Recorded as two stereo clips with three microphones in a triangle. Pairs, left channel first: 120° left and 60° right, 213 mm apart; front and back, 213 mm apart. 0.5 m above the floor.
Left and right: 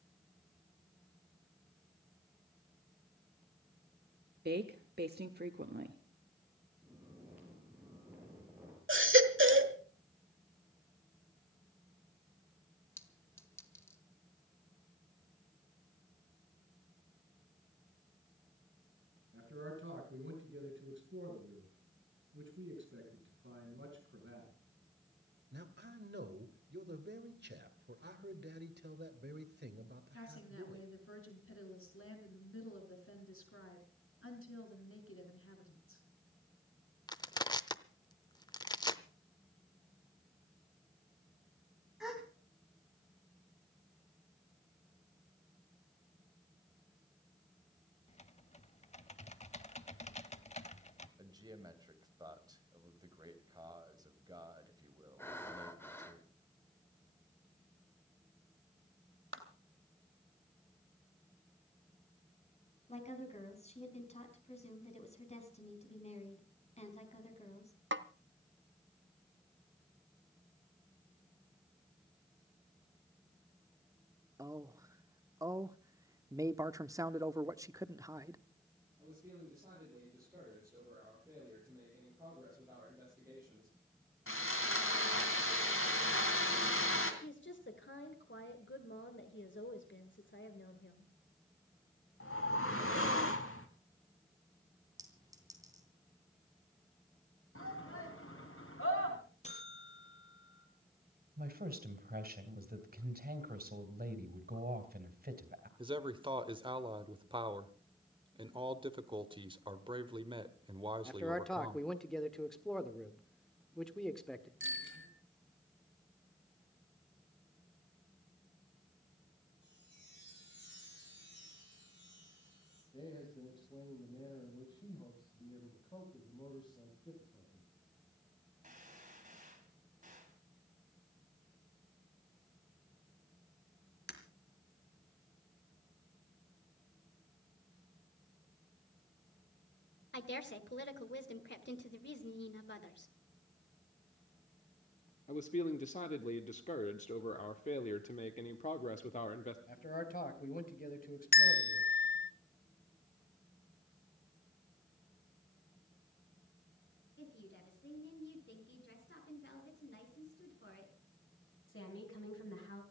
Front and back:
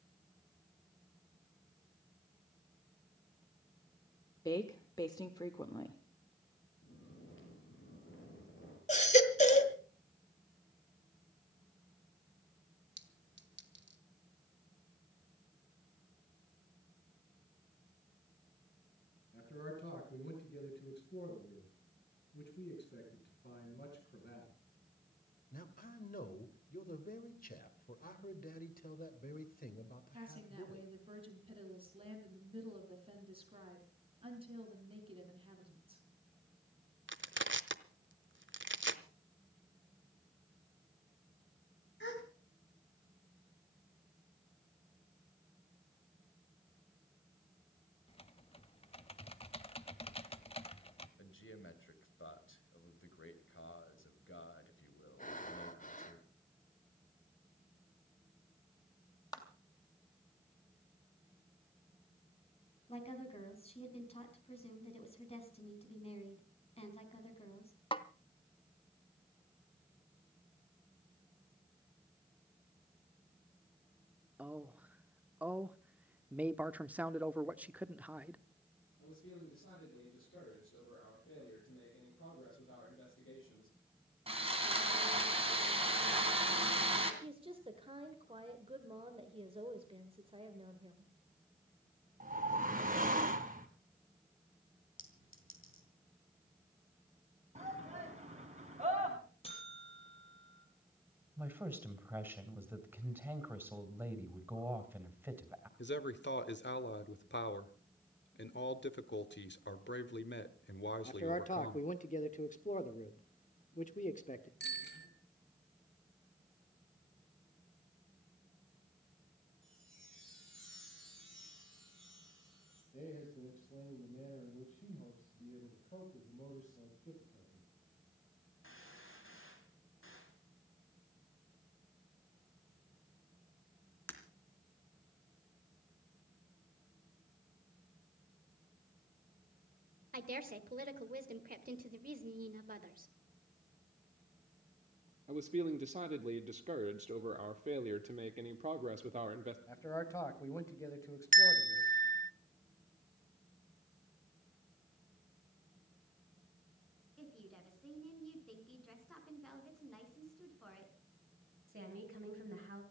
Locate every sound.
4.5 s a woman speaking: 65° right, 1.0 m
6.8 s snoring: 20° left, 5 m
8.9 s a baby crying: 55° right, 1.5 m
13.0 s a clink: 160° right, 1.6 m
19.3 s a man speaking: 35° right, 5 m
25.5 s a man speaking: 40° right, 2 m
30.1 s a woman speaking: 115° left, 5.5 m
37.1 s crushing: 170° right, 0.8 m
42.0 s a gasp: 30° left, 3.5 m
48.1 s typing on a keyboard: 65° left, 0.8 m
51.2 s a man speaking: 10° left, 2.5 m
55.2 s breathing: 45° left, 1.8 m
59.3 s a clap: 70° right, 2.5 m
62.9 s a woman speaking: 60° left, 4.5 m
67.9 s a snare drum: 60° right, 0.9 m
74.4 s a man speaking: 110° right, 0.7 m
79.0 s a man speaking: 15° left, 10 m
84.3 s sawing: 115° left, 3 m
87.2 s a woman speaking: 120° left, 2.0 m
92.2 s a whoosh: 130° left, 1.7 m
95.0 s a clink: 15° left, 3.5 m
97.5 s a shout: 120° left, 5 m
99.4 s a buzzer: 65° left, 6.5 m
101.4 s a woman speaking: 100° right, 2.5 m
105.8 s a man speaking: straight ahead, 1.4 m
111.0 s a man speaking: 35° left, 1.3 m
114.6 s a bicycle bell: 35° right, 6 m
119.6 s a chime: 85° left, 8.5 m
122.9 s a man speaking: 55° left, 3.5 m
128.6 s a gunshot: 10° right, 3.5 m
134.1 s breaking glass: 80° left, 3 m
140.1 s a woman speaking: 140° left, 1.8 m
145.3 s a man speaking: 145° left, 1.1 m
149.7 s a man speaking: 75° left, 2.5 m
151.3 s a bell: 140° left, 0.5 m
157.2 s a woman speaking: 85° left, 5.5 m
161.7 s a woman speaking: 135° left, 4 m